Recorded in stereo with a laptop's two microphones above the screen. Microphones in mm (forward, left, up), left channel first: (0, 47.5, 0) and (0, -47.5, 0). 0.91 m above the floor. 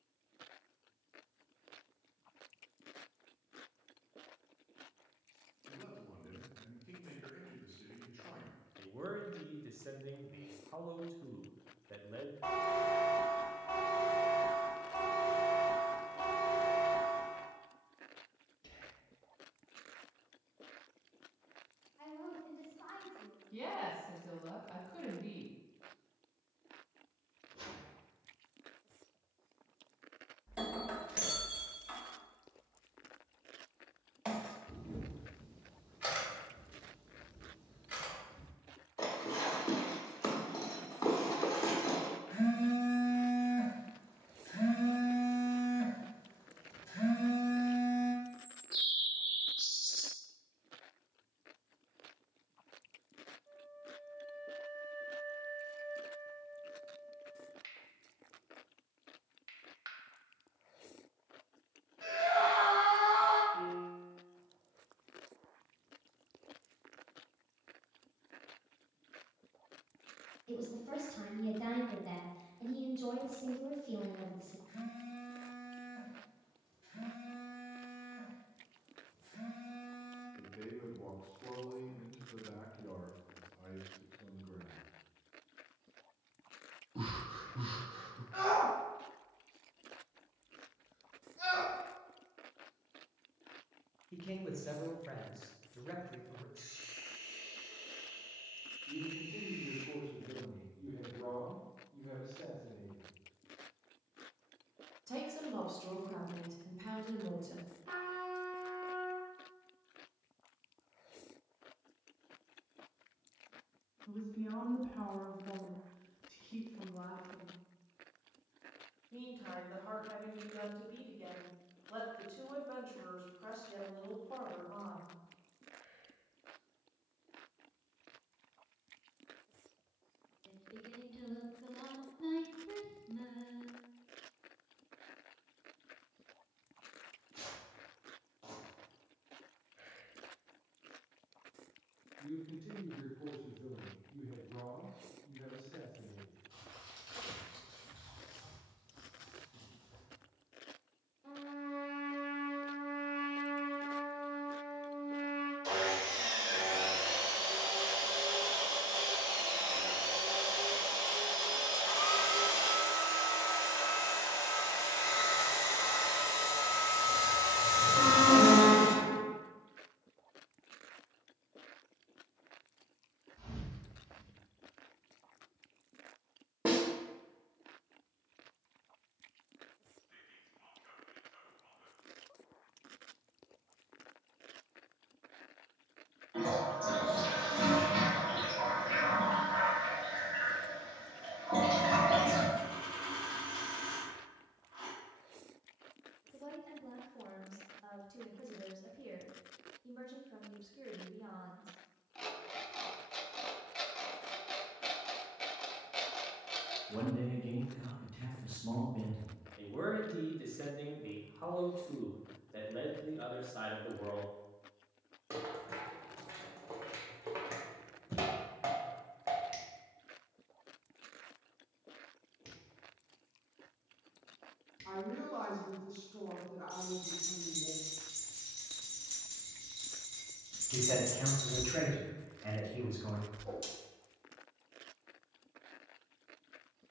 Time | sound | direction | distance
5.7 | a man speaking | 25° right (ahead or behind) | 1.0 m
8.8 | a man speaking | 30° right (ahead or behind) | 0.5 m
12.4 | a buzzer | 25° left (ahead or behind) | 1.1 m
18.6 | whispering | 50° left (ahead or behind) | 0.9 m
22.0 | a woman speaking | 25° left (ahead or behind) | 0.9 m
23.5 | a woman speaking | 5° right (ahead or behind) | 1.6 m
27.5 | a whoosh | 75° right (ahead or behind) | 1.9 m
30.5 | breaking glass | 10° right (ahead or behind) | 1.0 m
34.7 | a camera shutter | 20° right (ahead or behind) | 1.3 m
39.0 | dishes clattering | 35° left (ahead or behind) | 1.2 m
42.3 | a phone buzzing | 25° left (ahead or behind) | 1.2 m
48.2 | a bird | 10° right (ahead or behind) | 1.1 m
53.5 | a flute | 5° right (ahead or behind) | 0.6 m
57.6 | cutlery clinking | 45° right (ahead or behind) | 0.6 m
62.0 | a scream | 45° right (ahead or behind) | 1.0 m
63.5 | a piano | 5° left (ahead or behind) | 1.0 m
70.5 | a woman speaking | 50° right (ahead or behind) | 1.8 m
74.7 | a phone buzzing | 80° right | 1.9 m
80.4 | a man speaking | 20° right (ahead or behind) | 0.9 m
87.0 | breathing | 80° right | 0.6 m
88.3 | a shout | 20° right (ahead or behind) | 1.4 m
94.1 | a man speaking | 5° left (ahead or behind) | 0.7 m
96.5 | a hiss | 30° right (ahead or behind) | 1.4 m
98.9 | a man speaking | 70° right (ahead or behind) | 2 m
105.1 | a woman speaking | 35° right (ahead or behind) | 1.2 m
107.8 | a trumpet | 65° right (ahead or behind) | 1.9 m
114.1 | a woman speaking | 10° left (ahead or behind) | 1.6 m
119.1 | a woman speaking | 30° right (ahead or behind) | 2.0 m
125.8 | whispering | 15° right (ahead or behind) | 0.9 m
130.4 | singing | centre (ahead or behind) | 1.2 m
136.9 | tearing paper | 75° right (ahead or behind) | 1.6 m
139.8 | whispering | 20° right (ahead or behind) | 0.5 m
142.2 | a man speaking | 75° right (ahead or behind) | 2 m
146.5 | a crack | 70° right (ahead or behind) | 1.7 m
151.2 | a trumpet | 15° right (ahead or behind) | 1.4 m
155.6 | sawing | 45° right (ahead or behind) | 1.9 m
161.7 | a hair dryer | 30° left (ahead or behind) | 0.7 m
167.9 | an alarm | 60° right (ahead or behind) | 2 m
173.4 | a thud | 40° right (ahead or behind) | 1.4 m
176.7 | a snare drum | 15° right (ahead or behind) | 0.9 m
180.1 | whispering | 10° right (ahead or behind) | 1.2 m
186.3 | a toilet flushing | 65° right (ahead or behind) | 1.2 m
192.6 | a dropped coin | 60° right (ahead or behind) | 1.6 m
196.3 | a woman speaking | 45° right (ahead or behind) | 0.8 m
202.2 | an alarm clock | 5° left (ahead or behind) | 0.6 m
206.9 | a man speaking | 15° right (ahead or behind) | 1.0 m
209.6 | a man speaking | 25° right (ahead or behind) | 1.3 m
215.3 | a rattle | 30° right (ahead or behind) | 0.7 m
219.5 | a finger snap | 10° right (ahead or behind) | 1.0 m
224.8 | a woman speaking | 35° right (ahead or behind) | 1.2 m
226.7 | keys jangling | 75° right (ahead or behind) | 1.3 m
230.7 | a man speaking | 30° right (ahead or behind) | 2 m
233.3 | a whoosh | 65° right (ahead or behind) | 1.6 m